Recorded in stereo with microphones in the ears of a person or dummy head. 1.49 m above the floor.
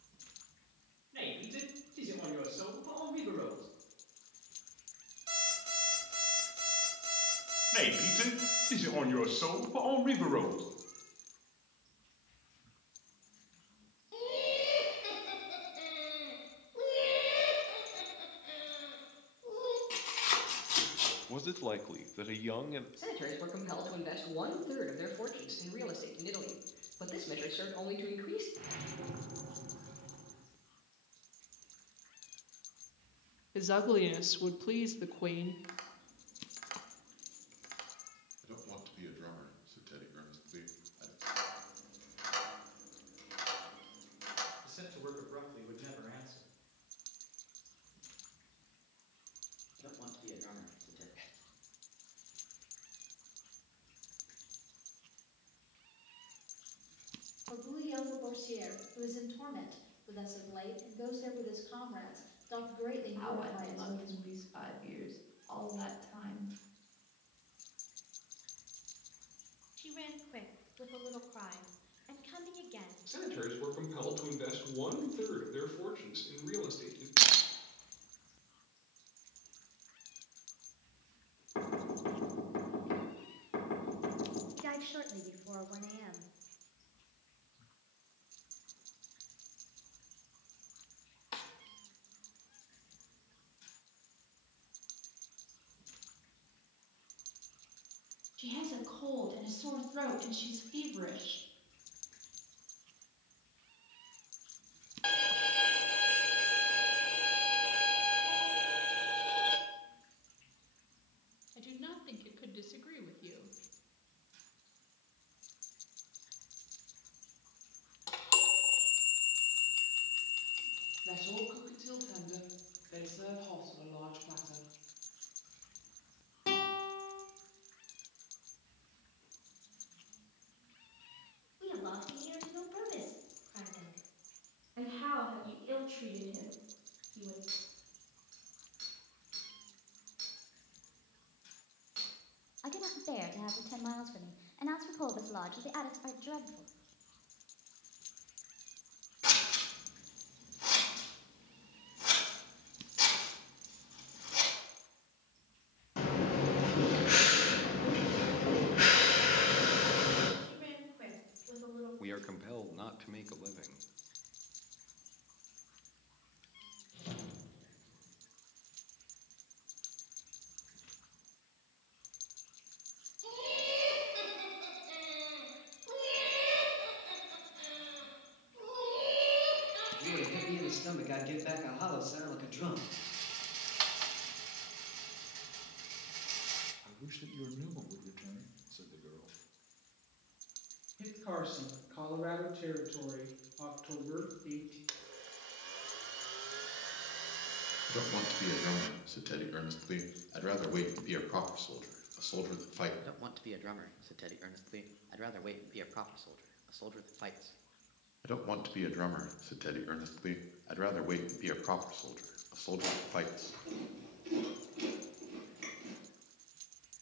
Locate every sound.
1.1 s a man speaking: 70° right (ahead or behind), 3 m
5.3 s an alarm clock: 35° right (ahead or behind), 2 m
7.7 s a man speaking: centre (ahead or behind), 1.6 m
14.1 s laughter: 55° left (ahead or behind), 1.0 m
19.9 s tearing paper: 50° left (ahead or behind), 1.6 m
21.3 s a man speaking: 20° left (ahead or behind), 0.6 m
23.0 s a man speaking: 20° left (ahead or behind), 1.7 m
28.6 s a whoosh: 55° right (ahead or behind), 0.9 m
33.5 s a woman speaking: 80° left, 0.7 m
35.6 s tapping: 45° right (ahead or behind), 0.6 m
38.4 s a man speaking: 55° right (ahead or behind), 1.7 m
41.2 s tapping: 45° right (ahead or behind), 4.5 m
44.6 s a man speaking: 65° right (ahead or behind), 2 m
49.8 s a man speaking: 35° left (ahead or behind), 4 m
51.1 s whispering: 50° left (ahead or behind), 1.1 m
57.5 s a woman speaking: 20° left (ahead or behind), 4 m
63.1 s a woman speaking: 10° left (ahead or behind), 5.5 m
69.8 s a woman speaking: 15° left (ahead or behind), 1.9 m
73.1 s a man speaking: 10° left (ahead or behind), 5 m
77.2 s a camera shutter: 70° right (ahead or behind), 0.6 m
81.5 s knocking: 75° left (ahead or behind), 3 m
84.6 s a woman speaking: 55° right (ahead or behind), 0.7 m
91.3 s a drawer: 35° left (ahead or behind), 1.4 m
98.4 s a woman speaking: 25° right (ahead or behind), 3.5 m
105.0 s a violin: 10° left (ahead or behind), 1.2 m
111.5 s a woman speaking: 30° left (ahead or behind), 1.5 m
118.1 s a chime: 20° left (ahead or behind), 0.7 m
121.0 s a woman speaking: 80° left, 2.5 m
126.5 s a guitar: 60° left (ahead or behind), 1.9 m
131.6 s a woman speaking: 85° left, 4.5 m
134.8 s a woman speaking: 70° right (ahead or behind), 2.5 m
137.5 s a clink: 80° right, 3 m
142.6 s a woman speaking: 15° left (ahead or behind), 0.9 m
149.2 s scissors: 75° left (ahead or behind), 4.5 m
156.0 s breathing: 40° left (ahead or behind), 1.1 m
160.4 s a woman speaking: 40° right (ahead or behind), 5.5 m
162.0 s a man speaking: 5° right (ahead or behind), 0.7 m
166.9 s a whoosh: 45° left (ahead or behind), 1.6 m
173.2 s laughter: 70° right (ahead or behind), 3 m
179.9 s a man speaking: 50° left (ahead or behind), 3.5 m
182.8 s a rattle: 75° right (ahead or behind), 0.8 m
186.8 s a man speaking: 15° right (ahead or behind), 1.4 m
191.0 s a woman speaking: centre (ahead or behind), 2.5 m
194.9 s a blender: 60° right (ahead or behind), 0.6 m
197.9 s a man speaking: 70° left (ahead or behind), 1.5 m
203.0 s a man speaking: 55° right (ahead or behind), 0.6 m
208.2 s a man speaking: 45° left (ahead or behind), 0.8 m
212.8 s chewing: 55° right (ahead or behind), 4.5 m